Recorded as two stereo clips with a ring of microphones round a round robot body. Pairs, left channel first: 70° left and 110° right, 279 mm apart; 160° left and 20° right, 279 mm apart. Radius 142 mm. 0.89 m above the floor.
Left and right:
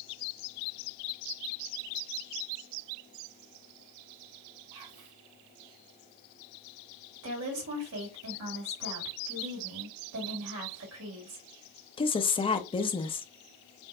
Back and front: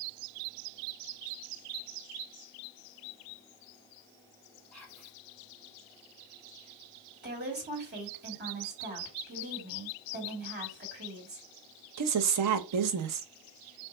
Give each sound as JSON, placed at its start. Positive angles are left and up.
{"t": 4.7, "sound": "whispering", "azimuth_deg": -115, "distance_m": 1.1}
{"t": 7.2, "sound": "a woman speaking", "azimuth_deg": -75, "distance_m": 2.5}
{"t": 12.0, "sound": "a woman speaking", "azimuth_deg": -5, "distance_m": 0.7}